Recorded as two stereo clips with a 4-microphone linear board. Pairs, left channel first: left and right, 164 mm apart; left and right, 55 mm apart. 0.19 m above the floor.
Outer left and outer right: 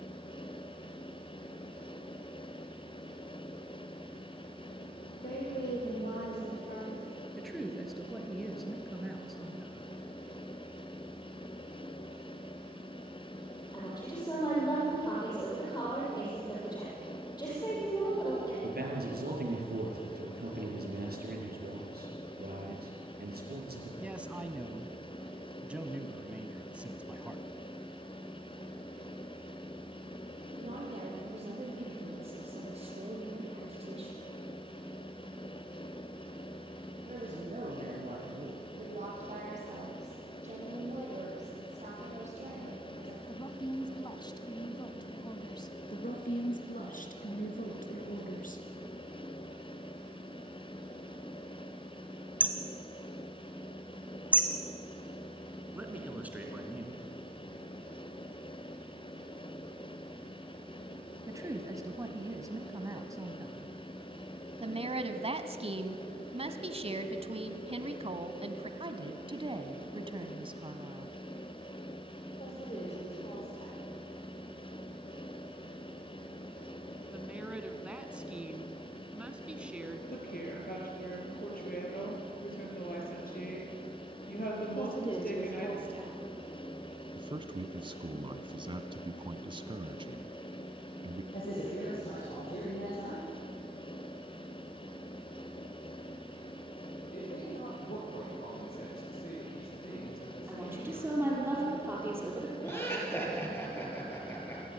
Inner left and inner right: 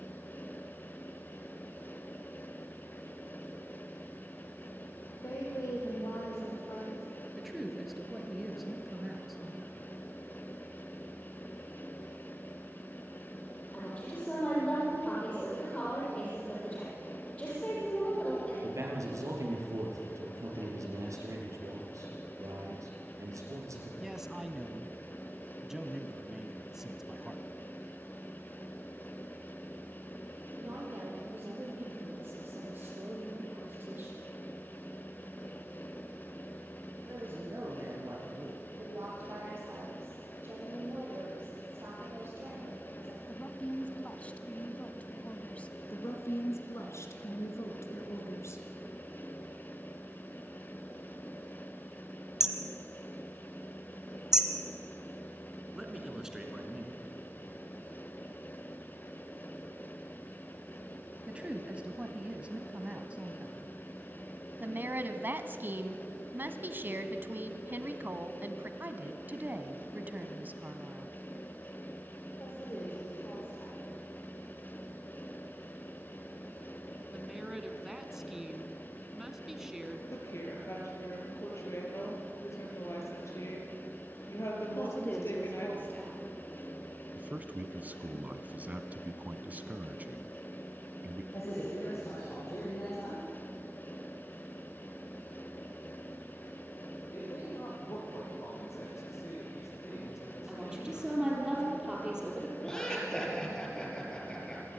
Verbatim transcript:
Gregory even lies in front. The truth as to what he is may come out sometime. So my left pocket so the collar faces the projector. Just facing a little bit. The balance is looking forward to accompany his administrative walks, rides, and sports. Yes, I know. Joe knew the remainder of the scenes by heart. Lockdown was other influences and exploding competition. There is no man like me. We walked by ourselves, genuine laborers, stopping our strength. The ruffians blushed and revoked their orders. The ruffians blushed and revoked their orders. Let me illustrate my meaning. The truth as to what he is may come out sometime. The merit of that scheme must be shared between Henry Cole and Friday. Today, returned Miss Carlyle. The merit of that scheme must be shared. Look here, Bachelor Portueto, returned the licentiate. You have the multiple daily nights. The first week of school life is apt to be quite discouraging. Has his appearance much altered in that time? It may not work like common sense to say that these things. I want you to sell my left pocket over the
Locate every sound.
5.2 s a woman speaking: 80° left, 6 m
7.3 s a woman speaking: centre (ahead or behind), 3 m
13.7 s a woman speaking: 25° left (ahead or behind), 7 m
18.6 s a man speaking: 70° right (ahead or behind), 4.5 m
24.0 s a man speaking: 5° right (ahead or behind), 1.2 m
30.6 s a woman speaking: 40° right (ahead or behind), 7 m
37.1 s a man speaking: 45° right (ahead or behind), 3 m
38.8 s a woman speaking: 45° right (ahead or behind), 7.5 m
43.3 s a woman speaking: 25° left (ahead or behind), 1.3 m
45.9 s a woman speaking: 55° left (ahead or behind), 2.5 m
52.4 s hammering: 10° right (ahead or behind), 1.6 m
55.7 s a man speaking: 10° right (ahead or behind), 2.5 m
61.3 s a woman speaking: 20° right (ahead or behind), 1.3 m
64.6 s a woman speaking: 35° right (ahead or behind), 1.3 m
68.8 s a woman speaking: 30° right (ahead or behind), 1.5 m
72.4 s a woman speaking: 40° left (ahead or behind), 7.5 m
77.1 s a woman speaking: 5° right (ahead or behind), 1.6 m
80.1 s a woman speaking: 60° left (ahead or behind), 5 m
84.8 s a woman speaking: 35° left (ahead or behind), 4 m
87.2 s a man speaking: 30° right (ahead or behind), 1.4 m
91.3 s a man speaking: 60° left (ahead or behind), 5.5 m
97.1 s a man speaking: 65° left (ahead or behind), 7.5 m
100.5 s a woman speaking: 10° right (ahead or behind), 4.5 m
102.6 s laughter: 15° left (ahead or behind), 5.5 m